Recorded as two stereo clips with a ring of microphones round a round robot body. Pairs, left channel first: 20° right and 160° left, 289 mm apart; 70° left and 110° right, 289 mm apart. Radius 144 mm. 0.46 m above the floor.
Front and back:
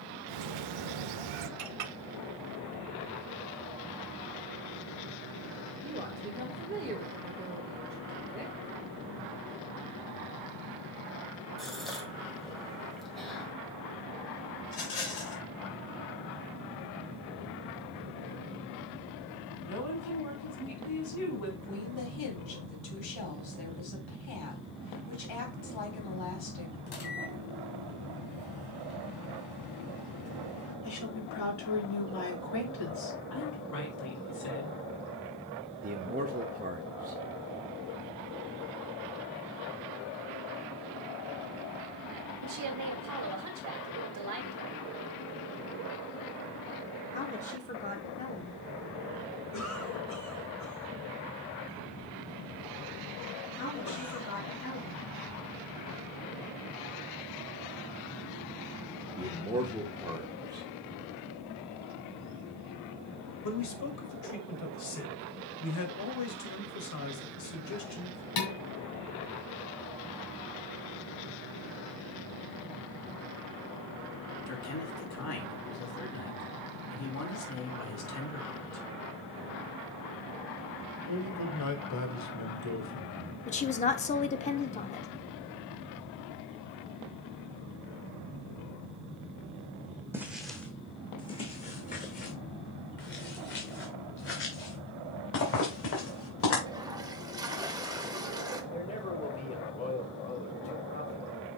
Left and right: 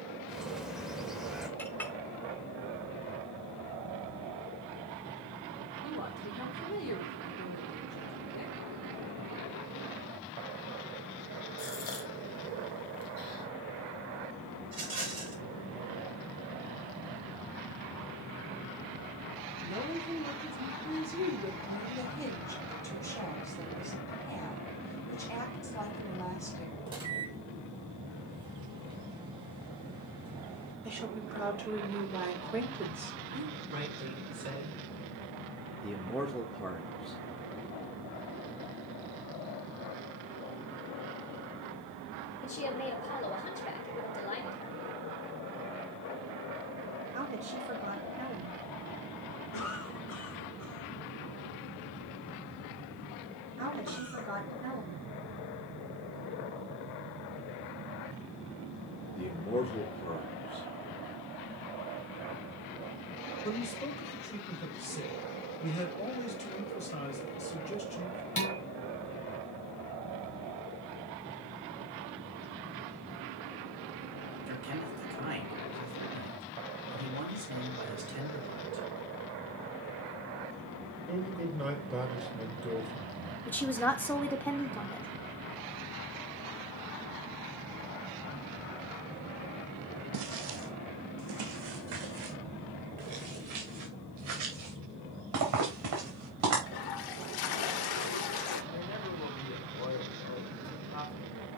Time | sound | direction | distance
0.3 | a bird | 160° left | 0.5 m
1.6 | a clink | 150° left | 0.6 m
5.8 | a woman speaking | 90° left | 2 m
11.6 | a gasp | 65° left | 1.7 m
14.7 | a rattle | 40° right | 6 m
19.6 | a woman speaking | 40° right | 3.5 m
21.6 | a woman speaking | 10° right | 3 m
26.9 | a microwave | 40° right | 2.5 m
30.8 | a woman speaking | 30° right | 5 m
33.3 | a woman speaking | 50° right | 5.5 m
35.8 | a man speaking | 150° left | 0.8 m
42.4 | a woman speaking | 135° left | 1.6 m
47.1 | a woman speaking | 65° right | 1.1 m
49.5 | a cough | 20° left | 2.5 m
53.6 | a woman speaking | 70° right | 5 m
59.2 | a man speaking | 100° left | 1.2 m
63.4 | a man speaking | straight ahead | 2 m
68.4 | dishes clattering | straight ahead | 2.5 m
74.5 | a man speaking | 60° right | 3.5 m
81.1 | a man speaking | 25° right | 2 m
83.5 | a woman speaking | 5° right | 0.7 m
90.1 | footsteps | 120° right | 1.1 m
96.7 | a toilet flushing | 80° left | 0.5 m
98.7 | a man speaking | 45° left | 1.7 m